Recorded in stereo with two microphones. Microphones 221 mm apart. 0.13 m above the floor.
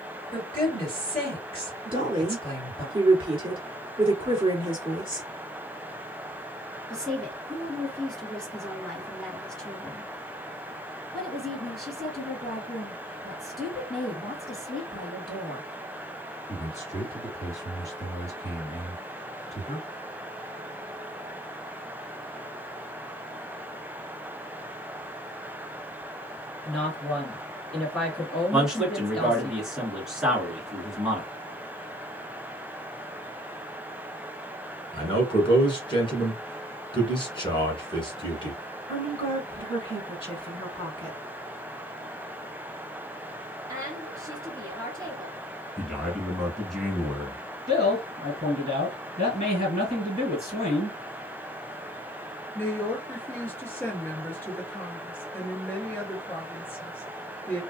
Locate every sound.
0.3 s a woman speaking: 25° left (ahead or behind), 2 m
1.9 s a woman speaking: 25° right (ahead or behind), 2 m
6.9 s a woman speaking: 5° left (ahead or behind), 1.5 m
11.1 s a woman speaking: centre (ahead or behind), 1.8 m
16.5 s a man speaking: 30° left (ahead or behind), 2 m
26.6 s a woman speaking: 5° left (ahead or behind), 1.5 m
28.5 s a man speaking: 5° right (ahead or behind), 1.5 m
34.9 s a man speaking: 20° left (ahead or behind), 1.1 m
38.9 s a woman speaking: 25° left (ahead or behind), 1.2 m
43.7 s a woman speaking: 15° right (ahead or behind), 1.9 m
45.8 s a man speaking: centre (ahead or behind), 1.1 m
47.7 s a man speaking: 25° right (ahead or behind), 1.4 m
52.5 s a woman speaking: 10° left (ahead or behind), 1.7 m